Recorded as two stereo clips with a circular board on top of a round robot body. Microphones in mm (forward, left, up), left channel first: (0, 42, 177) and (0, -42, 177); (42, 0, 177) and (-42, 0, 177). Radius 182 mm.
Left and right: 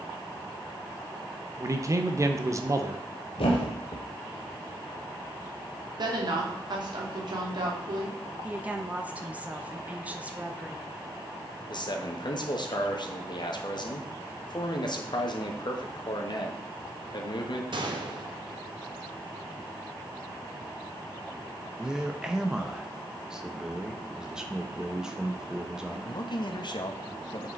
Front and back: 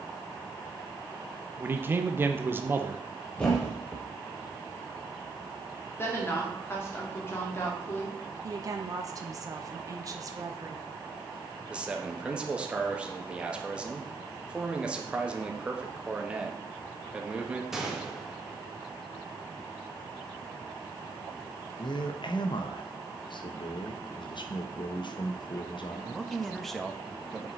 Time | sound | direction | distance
1.6 | a man speaking | 125° right | 1.2 m
3.4 | a thud | 75° left | 0.7 m
6.0 | a woman speaking | 60° right | 2.5 m
8.4 | a woman speaking | 160° right | 1.2 m
11.7 | a man speaking | 105° left | 1.6 m
17.7 | a gunshot | 95° right | 1.6 m
21.8 | a man speaking | 10° right | 0.9 m
25.9 | a man speaking | 85° left | 1.3 m